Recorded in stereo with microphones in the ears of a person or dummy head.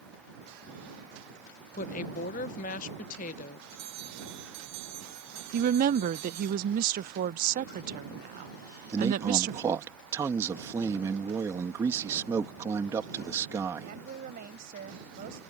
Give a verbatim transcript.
Put a border of mashed potatoes. He remembered that he was Mister Forbes' secretary now. The and that Mister caught. Tongues of flame and royal and greasy smoke climbed up to the sky.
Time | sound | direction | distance
1.8 | a woman speaking | 50° left (ahead or behind) | ?
3.7 | a bell | 70° right (ahead or behind) | ?
5.5 | a woman speaking | 50° right (ahead or behind) | ?
8.9 | a man speaking | 15° right (ahead or behind) | ?
13.8 | a woman speaking | 50° right (ahead or behind) | ?